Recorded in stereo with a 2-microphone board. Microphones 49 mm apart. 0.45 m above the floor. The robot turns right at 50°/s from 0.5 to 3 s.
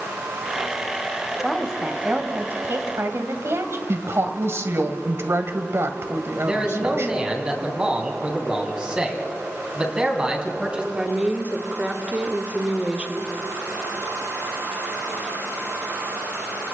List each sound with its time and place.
1.4 s a woman speaking: 175° left, 2 m; by 3.8 s 105° right, 2 m
3.9 s a woman speaking: 60° right (ahead or behind), 1.9 m
6.4 s a man speaking: 20° right (ahead or behind), 3.5 m
10.9 s a woman speaking: 25° right (ahead or behind), 1.6 m